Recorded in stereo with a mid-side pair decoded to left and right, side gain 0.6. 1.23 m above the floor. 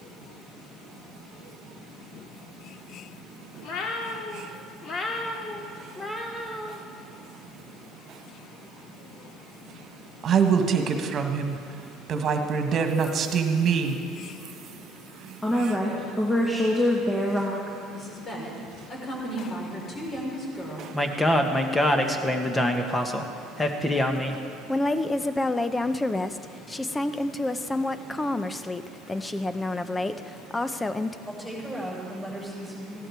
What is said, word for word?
I will take it from him. The viper dare not sting me. On our right, over a shoulder of bare rock, Missus Bennet, accompanied by her two youngest girls. My God, my God, exclaimed the dying apostle. Have pity on me. When Lady Isabel lay down to rest, she sank into a somewhat calmer sleep than she had known of late, also into... I'll take her out and let her see some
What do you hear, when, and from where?
3.6 s a cat meowing: 65° left, 1.7 m; by 6.8 s 10° left, 2 m
10.2 s a woman speaking: 45° right, 1.6 m
15.4 s a woman speaking: 15° left, 2 m
17.9 s a woman speaking: 35° left, 4.5 m
20.9 s a man speaking: 15° left, 1.4 m
24.7 s a woman speaking: 15° left, 0.6 m
31.3 s a woman speaking: 10° left, 6.5 m